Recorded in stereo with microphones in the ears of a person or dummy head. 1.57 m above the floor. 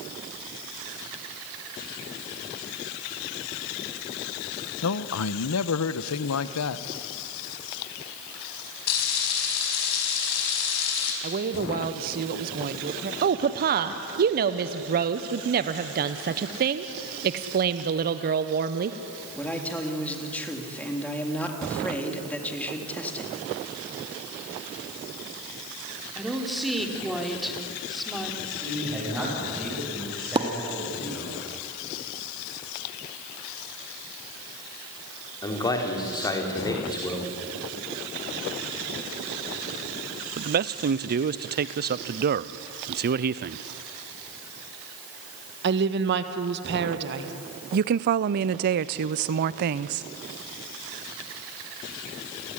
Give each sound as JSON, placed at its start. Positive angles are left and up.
{"t": 4.8, "sound": "a man speaking", "side_deg": 70, "distance_m": 1.0}
{"t": 8.9, "sound": "frying", "side_deg": 80, "distance_m": 5.0}
{"t": 11.2, "sound": "a woman speaking", "side_deg": -50, "distance_m": 1.4}
{"t": 13.2, "sound": "a woman speaking", "side_deg": -50, "distance_m": 0.9}
{"t": 19.4, "sound": "a man speaking", "side_deg": 10, "distance_m": 3.5}
{"t": 26.1, "sound": "a woman speaking", "side_deg": 0, "distance_m": 4.0}
{"t": 28.4, "sound": "a man speaking", "side_deg": -10, "distance_m": 8.5}
{"t": 30.4, "sound": "a pop", "side_deg": -20, "distance_m": 1.8}
{"t": 35.4, "sound": "a man speaking", "side_deg": 20, "distance_m": 3.5}
{"t": 40.4, "sound": "a man speaking", "side_deg": -45, "distance_m": 0.6}
{"t": 45.6, "sound": "a woman speaking", "side_deg": -60, "distance_m": 1.6}
{"t": 47.7, "sound": "a woman speaking", "side_deg": -40, "distance_m": 0.5}